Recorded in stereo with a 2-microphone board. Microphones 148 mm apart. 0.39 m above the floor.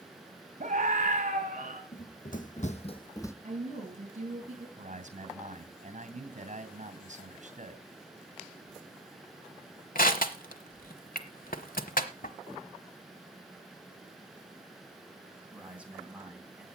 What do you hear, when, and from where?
0.6 s a scream: 55° right (ahead or behind), 3 m; by 1.8 s 60° right (ahead or behind), 2.5 m
1.9 s running footsteps: 75° left (ahead or behind), 1.1 m; by 3.3 s 20° left (ahead or behind), 0.8 m
3.4 s a woman speaking: 50° right (ahead or behind), 7 m
4.8 s a man speaking: 50° right (ahead or behind), 3 m
9.9 s crushing: 70° left (ahead or behind), 1.2 m
15.5 s a man speaking: 10° right (ahead or behind), 3 m